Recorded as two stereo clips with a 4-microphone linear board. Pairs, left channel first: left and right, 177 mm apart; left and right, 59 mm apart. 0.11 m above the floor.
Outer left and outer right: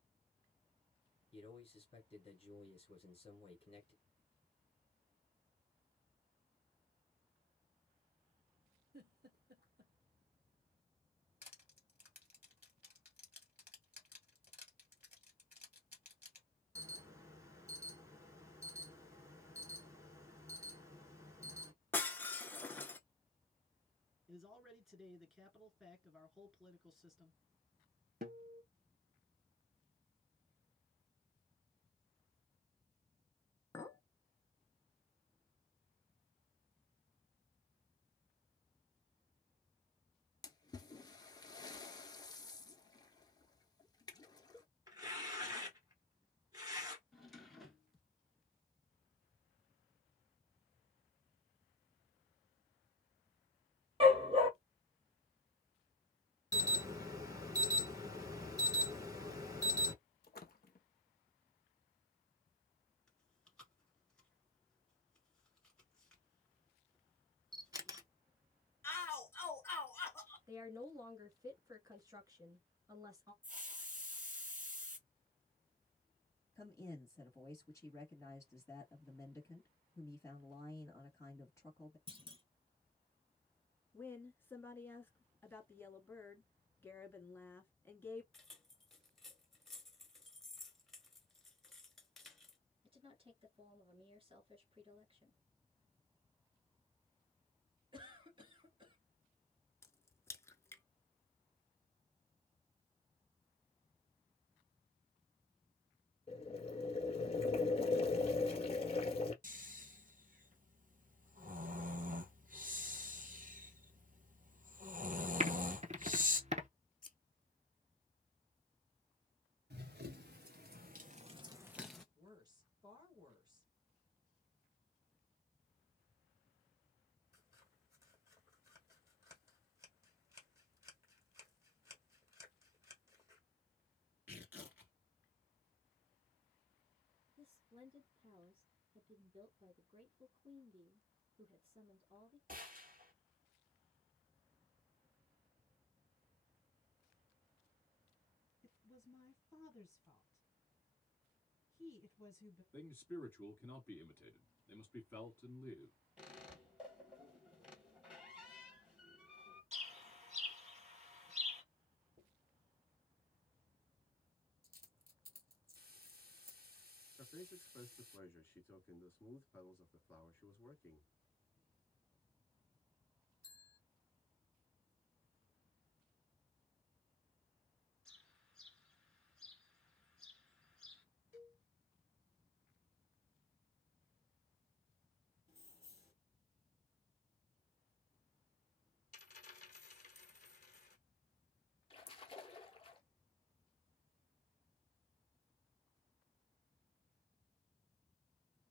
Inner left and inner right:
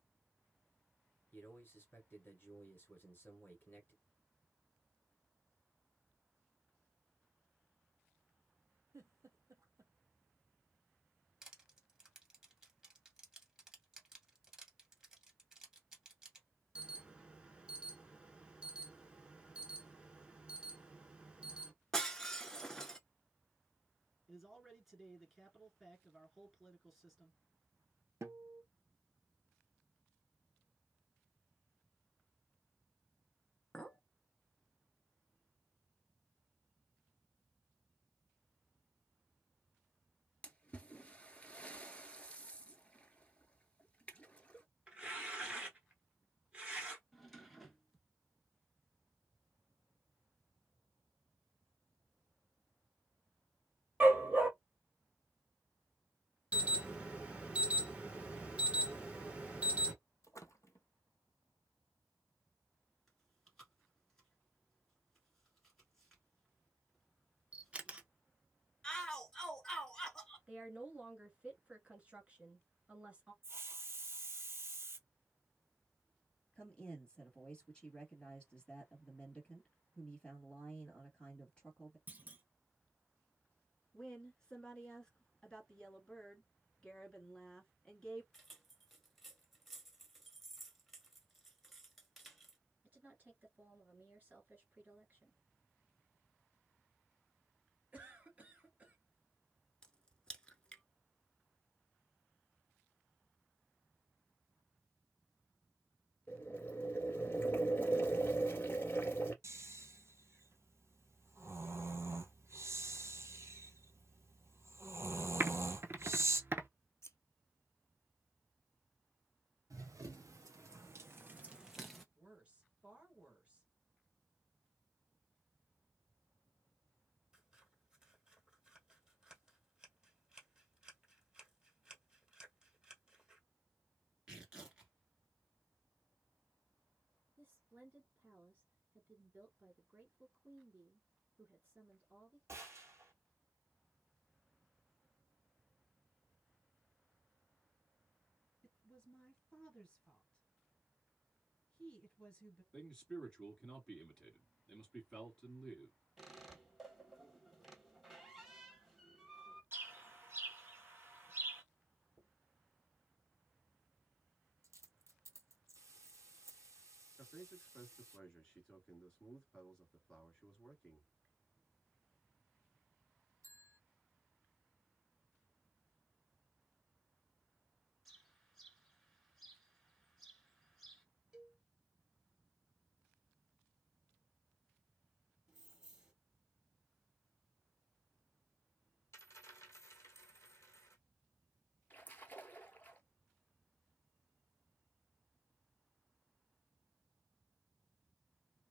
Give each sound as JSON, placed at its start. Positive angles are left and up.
{"t": 1.3, "sound": "a man speaking", "side_deg": 35, "distance_m": 2.0}
{"t": 8.9, "sound": "a giggle", "side_deg": -70, "distance_m": 0.8}
{"t": 11.4, "sound": "crushing", "side_deg": -10, "distance_m": 1.7}
{"t": 16.8, "sound": "an alarm", "side_deg": -15, "distance_m": 0.8}
{"t": 21.9, "sound": "breaking glass", "side_deg": 10, "distance_m": 0.5}
{"t": 24.3, "sound": "a man speaking", "side_deg": 0, "distance_m": 1.3}
{"t": 28.2, "sound": "a guitar", "side_deg": -60, "distance_m": 0.6}
{"t": 33.7, "sound": "a clink", "side_deg": 20, "distance_m": 0.7}
{"t": 40.4, "sound": "a splash", "side_deg": 25, "distance_m": 0.7}
{"t": 44.9, "sound": "tearing paper", "side_deg": -20, "distance_m": 1.5}
{"t": 47.1, "sound": "a drawer", "side_deg": 0, "distance_m": 0.9}
{"t": 54.0, "sound": "a dog barking", "side_deg": -30, "distance_m": 1.2}
{"t": 56.5, "sound": "an alarm", "side_deg": -20, "distance_m": 1.2}
{"t": 60.2, "sound": "a splash", "side_deg": 65, "distance_m": 0.6}
{"t": 63.1, "sound": "chewing", "side_deg": 5, "distance_m": 1.5}
{"t": 67.5, "sound": "a camera shutter", "side_deg": -20, "distance_m": 0.6}
{"t": 68.8, "sound": "a shout", "side_deg": 15, "distance_m": 1.3}
{"t": 70.5, "sound": "a woman speaking", "side_deg": -20, "distance_m": 1.1}
{"t": 73.4, "sound": "a hiss", "side_deg": -50, "distance_m": 0.6}
{"t": 76.5, "sound": "a woman speaking", "side_deg": 15, "distance_m": 1.5}
{"t": 82.1, "sound": "a clunk", "side_deg": -30, "distance_m": 0.9}
{"t": 83.9, "sound": "a woman speaking", "side_deg": 15, "distance_m": 1.2}
{"t": 88.3, "sound": "keys jangling", "side_deg": 0, "distance_m": 0.9}
{"t": 92.8, "sound": "a woman speaking", "side_deg": -30, "distance_m": 1.6}
{"t": 97.9, "sound": "a cough", "side_deg": -30, "distance_m": 1.6}
{"t": 99.8, "sound": "a crack", "side_deg": 15, "distance_m": 0.6}
{"t": 106.3, "sound": "boiling", "side_deg": 35, "distance_m": 1.4}
{"t": 109.4, "sound": "snoring", "side_deg": -55, "distance_m": 0.8}
{"t": 115.4, "sound": "typing on a keyboard", "side_deg": -45, "distance_m": 0.5}
{"t": 117.0, "sound": "scissors", "side_deg": 55, "distance_m": 0.5}
{"t": 119.7, "sound": "running footsteps", "side_deg": -90, "distance_m": 1.0}
{"t": 122.2, "sound": "a woman speaking", "side_deg": -25, "distance_m": 1.3}
{"t": 127.3, "sound": "scissors", "side_deg": -15, "distance_m": 1.5}
{"t": 134.3, "sound": "tearing paper", "side_deg": -10, "distance_m": 1.4}
{"t": 137.4, "sound": "a woman speaking", "side_deg": -35, "distance_m": 1.5}
{"t": 142.5, "sound": "a gunshot", "side_deg": -55, "distance_m": 1.0}
{"t": 148.6, "sound": "a woman speaking", "side_deg": 20, "distance_m": 1.4}
{"t": 152.7, "sound": "a man speaking", "side_deg": 10, "distance_m": 1.9}
{"t": 156.2, "sound": "a squeak", "side_deg": -5, "distance_m": 1.4}
{"t": 159.7, "sound": "a bird", "side_deg": -40, "distance_m": 1.1}
{"t": 162.2, "sound": "a dropped coin", "side_deg": -65, "distance_m": 0.8}
{"t": 165.8, "sound": "frying", "side_deg": -65, "distance_m": 1.0}
{"t": 167.2, "sound": "a man speaking", "side_deg": 15, "distance_m": 1.4}
{"t": 173.4, "sound": "a bell", "side_deg": -70, "distance_m": 0.9}
{"t": 178.1, "sound": "a bird", "side_deg": 5, "distance_m": 1.1}
{"t": 181.3, "sound": "a cowbell", "side_deg": -10, "distance_m": 1.8}
{"t": 185.5, "sound": "keys jangling", "side_deg": -15, "distance_m": 1.7}
{"t": 189.1, "sound": "a dropped coin", "side_deg": 60, "distance_m": 1.1}
{"t": 191.9, "sound": "a splash", "side_deg": 35, "distance_m": 0.7}